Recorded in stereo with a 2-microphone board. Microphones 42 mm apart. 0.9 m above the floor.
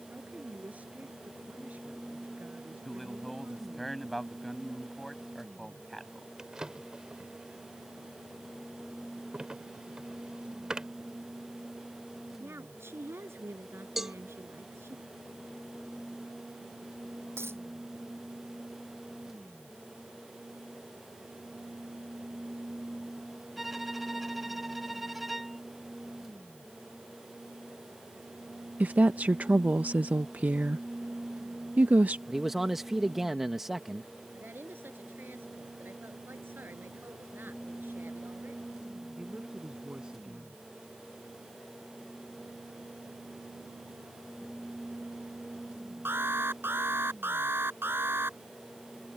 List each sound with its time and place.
0.1 s a woman speaking: 35° right (ahead or behind)
2.9 s a man speaking: 5° left (ahead or behind)
6.4 s a drawer: 20° right (ahead or behind)
12.4 s a woman speaking: 70° right (ahead or behind)
14.0 s a cowbell: 10° right (ahead or behind)
17.4 s a dropped coin: 70° right (ahead or behind)
23.6 s a violin: 5° right (ahead or behind)
28.8 s a woman speaking: 35° right (ahead or behind)
32.3 s a man speaking: 5° right (ahead or behind)
34.3 s a woman speaking: 55° right (ahead or behind)
39.2 s a man speaking: 20° right (ahead or behind)
46.0 s an alarm: 60° right (ahead or behind)